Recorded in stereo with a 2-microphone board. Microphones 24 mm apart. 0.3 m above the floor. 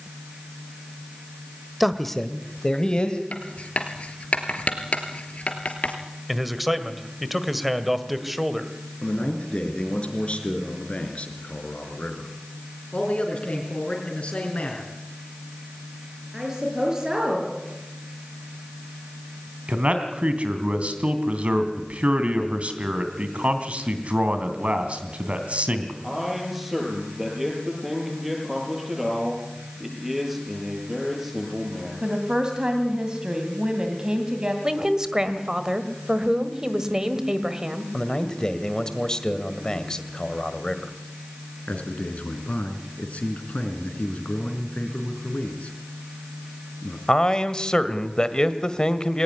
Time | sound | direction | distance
1.8 | a man speaking | 5° right (ahead or behind) | 1.1 m
3.3 | writing | 65° left (ahead or behind) | 2.5 m
6.3 | a man speaking | 5° right (ahead or behind) | 1.4 m
9.0 | a man speaking | 50° left (ahead or behind) | 4.5 m
12.9 | a man speaking | 55° left (ahead or behind) | 4 m
16.3 | a woman speaking | 25° right (ahead or behind) | 6 m
19.7 | a man speaking | 60° right (ahead or behind) | 3 m
26.0 | a man speaking | 10° right (ahead or behind) | 8.5 m
32.0 | a woman speaking | 35° right (ahead or behind) | 2 m
34.6 | a woman speaking | 25° right (ahead or behind) | 1.6 m
37.9 | a man speaking | 30° left (ahead or behind) | 1.7 m
41.7 | a man speaking | 70° left (ahead or behind) | 3.5 m
47.1 | a man speaking | 35° left (ahead or behind) | 1.4 m